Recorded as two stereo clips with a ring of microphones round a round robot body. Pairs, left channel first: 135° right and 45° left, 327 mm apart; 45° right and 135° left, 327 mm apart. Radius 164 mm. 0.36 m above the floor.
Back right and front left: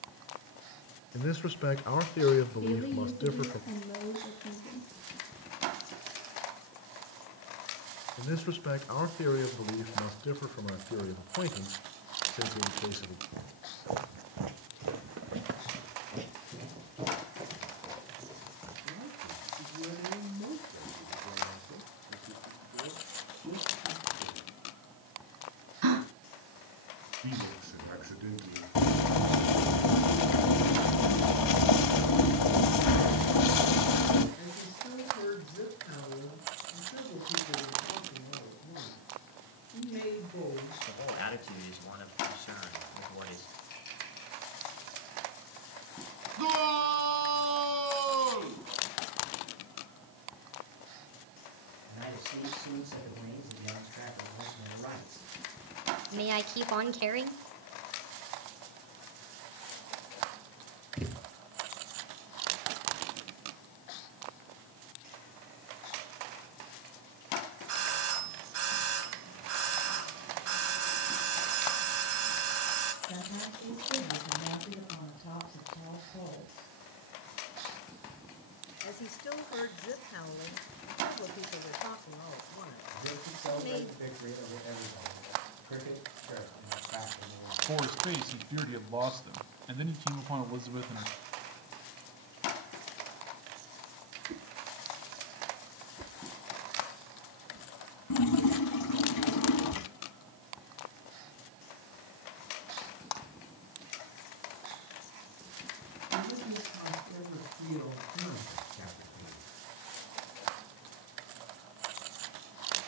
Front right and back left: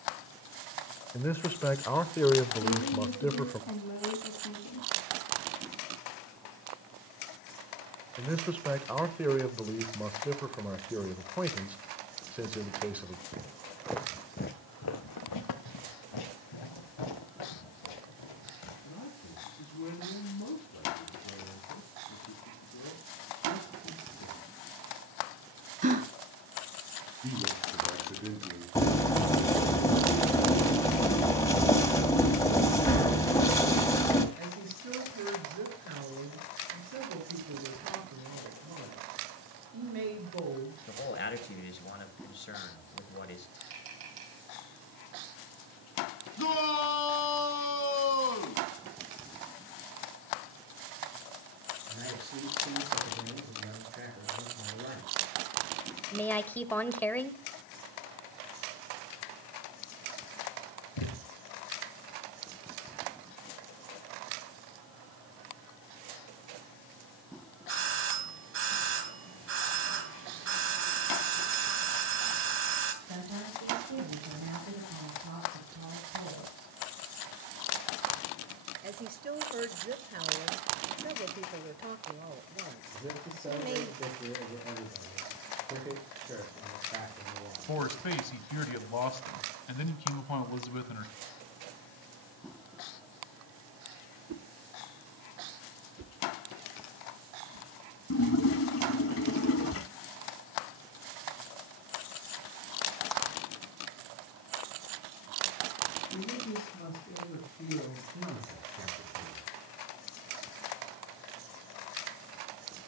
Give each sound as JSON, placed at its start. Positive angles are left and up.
{"t": 1.1, "sound": "a man speaking", "azimuth_deg": -125, "distance_m": 1.0}
{"t": 2.6, "sound": "a woman speaking", "azimuth_deg": -65, "distance_m": 3.0}
{"t": 8.2, "sound": "a man speaking", "azimuth_deg": -140, "distance_m": 1.5}
{"t": 13.3, "sound": "footsteps", "azimuth_deg": 70, "distance_m": 1.7}
{"t": 18.8, "sound": "a man speaking", "azimuth_deg": -5, "distance_m": 5.5}
{"t": 25.8, "sound": "a gasp", "azimuth_deg": 70, "distance_m": 3.0}
{"t": 27.2, "sound": "a man speaking", "azimuth_deg": 55, "distance_m": 5.0}
{"t": 28.8, "sound": "boiling", "azimuth_deg": -125, "distance_m": 2.5}
{"t": 34.4, "sound": "a woman speaking", "azimuth_deg": 160, "distance_m": 6.0}
{"t": 40.9, "sound": "a man speaking", "azimuth_deg": -95, "distance_m": 2.5}
{"t": 43.7, "sound": "tapping", "azimuth_deg": 160, "distance_m": 7.5}
{"t": 46.4, "sound": "a shout", "azimuth_deg": 5, "distance_m": 3.5}
{"t": 51.9, "sound": "a man speaking", "azimuth_deg": 75, "distance_m": 7.0}
{"t": 56.1, "sound": "a woman speaking", "azimuth_deg": 40, "distance_m": 1.1}
{"t": 61.0, "sound": "a thud", "azimuth_deg": -40, "distance_m": 2.5}
{"t": 67.7, "sound": "a doorbell", "azimuth_deg": 85, "distance_m": 3.0}
{"t": 73.0, "sound": "a woman speaking", "azimuth_deg": 160, "distance_m": 8.5}
{"t": 78.8, "sound": "a woman speaking", "azimuth_deg": -170, "distance_m": 1.2}
{"t": 82.9, "sound": "a man speaking", "azimuth_deg": 55, "distance_m": 7.0}
{"t": 87.7, "sound": "a man speaking", "azimuth_deg": -30, "distance_m": 1.8}
{"t": 90.1, "sound": "a clap", "azimuth_deg": -35, "distance_m": 1.3}
{"t": 94.3, "sound": "a whoosh", "azimuth_deg": 105, "distance_m": 0.8}
{"t": 98.1, "sound": "a splash", "azimuth_deg": -95, "distance_m": 0.9}
{"t": 103.1, "sound": "a clap", "azimuth_deg": -135, "distance_m": 2.5}
{"t": 106.1, "sound": "a man speaking", "azimuth_deg": 15, "distance_m": 3.5}
{"t": 108.1, "sound": "a man speaking", "azimuth_deg": 180, "distance_m": 3.5}